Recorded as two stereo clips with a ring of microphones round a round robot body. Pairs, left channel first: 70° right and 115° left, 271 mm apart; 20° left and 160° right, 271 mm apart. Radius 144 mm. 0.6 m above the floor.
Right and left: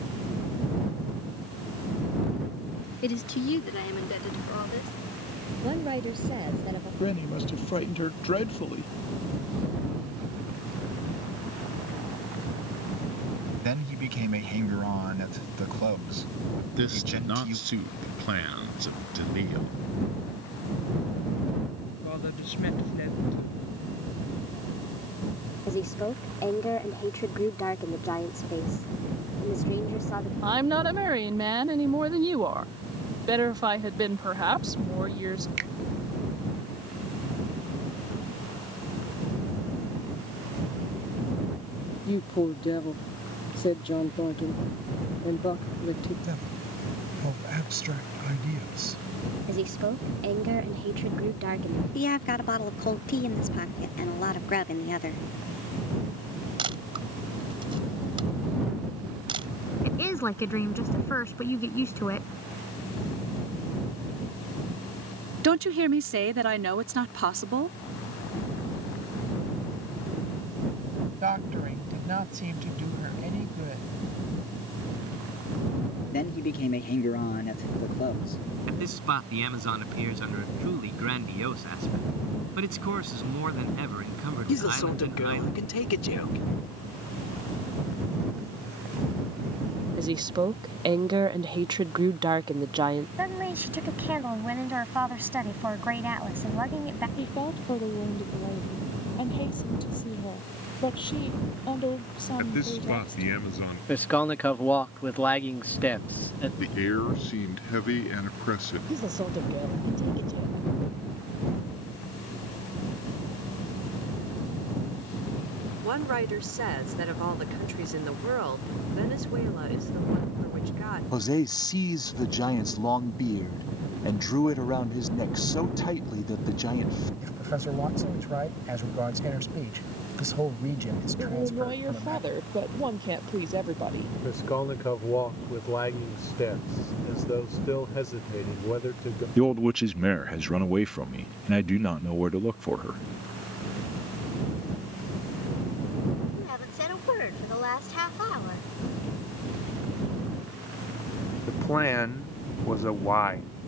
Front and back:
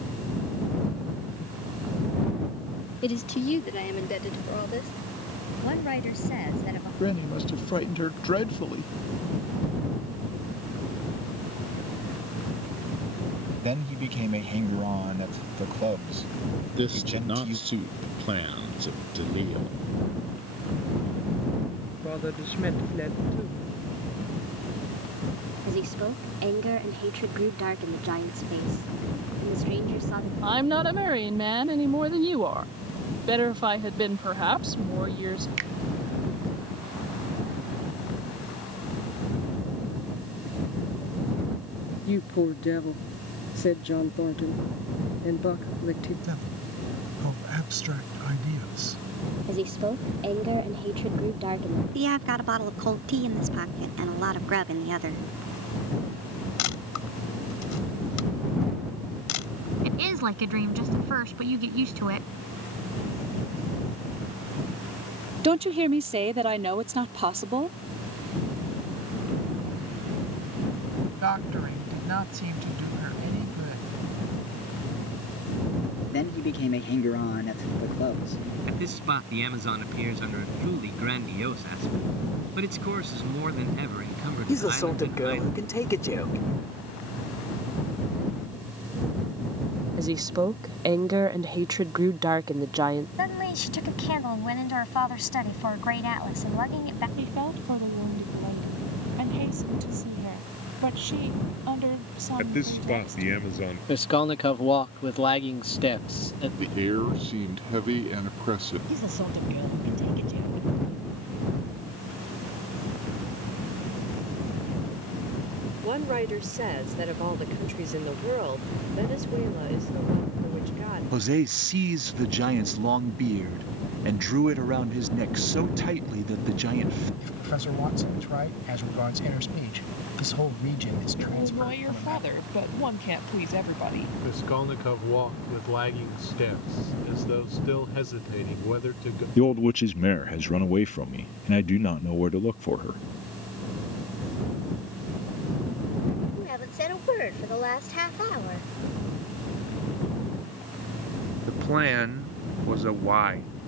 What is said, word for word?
It is to you that I am indebted for all this. One writer says that if a... Granny must have frightened her dreadfully. Then he became a hanger-on at the clubs. This did not suit the plans of DeLeo. Father de Smet fled too. As he spoke, anger and hatred grew dark in the giant's face. And the stranger saw the... I'm not a marrying man any more than you are. Better if I had been, perhaps, more years... You poor devil, said John Thornton, and Buck licked his... Devil of abstract ideas. As he spoke, anger and hatred grew dark in the... Yeah, I've got a bottle of cold tea in this pocket and a lot of grub in the other. It is like a dream just at first, but you get used to it. Don't you hear me say that I know it's not possible? Doctoring did not seem to do her any good. Then he became a hanger-on at the clubs. At this spot, the Amazon appears under a truly grandiose aspect, but its course is more than ever encumbered with island and island. He's the sort of girl who can take a joke. As he spoke, anger and hatred grew dark in the giant. Suddenly, she took a candle and went into her father's study for a great atlas, and lugging it back, he felt for the wounded lady and hastened to see her. But she, under some... At this spot, the Amazon... Raskolnikov walked with lagging steps. At the air seemed heavy and oppressive. He's the sort of girl who can take a joke. One writer says that of all the countries in the world, Venezuela is the one for which God... Jose seized the giant's long beard and drew it around his neck so tightly that the giant... If Professor Watson is right, as regards inner speech, this whole region is transferred... It will annoy your father, but one can't please everybody. Raskolnikov walked with lagging steps, as though still hesitating whether to go... The old witch's mare has run away from me, and I do not know where to look for her. You haven't said a word for the last half hour. The plan was a wide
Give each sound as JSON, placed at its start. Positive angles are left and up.
{"t": 3.0, "sound": "a woman speaking", "azimuth_deg": -40}
{"t": 5.6, "sound": "a woman speaking", "azimuth_deg": 40}
{"t": 7.0, "sound": "a man speaking", "azimuth_deg": -25}
{"t": 13.6, "sound": "a man speaking", "azimuth_deg": 135}
{"t": 16.6, "sound": "a man speaking", "azimuth_deg": 130}
{"t": 22.0, "sound": "a woman speaking", "azimuth_deg": -60}
{"t": 25.7, "sound": "a woman speaking", "azimuth_deg": -145}
{"t": 30.4, "sound": "a woman speaking", "azimuth_deg": 160}
{"t": 35.6, "sound": "a finger snap", "azimuth_deg": 160}
{"t": 42.1, "sound": "a woman speaking", "azimuth_deg": 0}
{"t": 46.2, "sound": "a man speaking", "azimuth_deg": 165}
{"t": 49.5, "sound": "a woman speaking", "azimuth_deg": 135}
{"t": 52.0, "sound": "a woman speaking", "azimuth_deg": -125}
{"t": 56.6, "sound": "a camera shutter", "azimuth_deg": 40}
{"t": 59.8, "sound": "a woman speaking", "azimuth_deg": -150}
{"t": 65.4, "sound": "a woman speaking", "azimuth_deg": 140}
{"t": 71.2, "sound": "a woman speaking", "azimuth_deg": 175}
{"t": 76.1, "sound": "a man speaking", "azimuth_deg": -15}
{"t": 78.7, "sound": "a man speaking", "azimuth_deg": 150}
{"t": 84.5, "sound": "a man speaking", "azimuth_deg": -55}
{"t": 90.0, "sound": "a woman speaking", "azimuth_deg": 155}
{"t": 93.2, "sound": "a woman speaking", "azimuth_deg": 30}
{"t": 97.2, "sound": "a woman speaking", "azimuth_deg": -140}
{"t": 102.4, "sound": "a man speaking", "azimuth_deg": -40}
{"t": 103.9, "sound": "a man speaking", "azimuth_deg": 5}
{"t": 106.6, "sound": "a man speaking", "azimuth_deg": -90}
{"t": 108.9, "sound": "a man speaking", "azimuth_deg": -170}
{"t": 115.8, "sound": "a woman speaking", "azimuth_deg": 140}
{"t": 121.1, "sound": "a man speaking", "azimuth_deg": -140}
{"t": 127.2, "sound": "a man speaking", "azimuth_deg": 35}
{"t": 131.2, "sound": "a woman speaking", "azimuth_deg": 35}
{"t": 134.2, "sound": "a man speaking", "azimuth_deg": 10}
{"t": 139.4, "sound": "a man speaking", "azimuth_deg": 25}
{"t": 146.4, "sound": "a woman speaking", "azimuth_deg": -35}
{"t": 151.5, "sound": "a man speaking", "azimuth_deg": -145}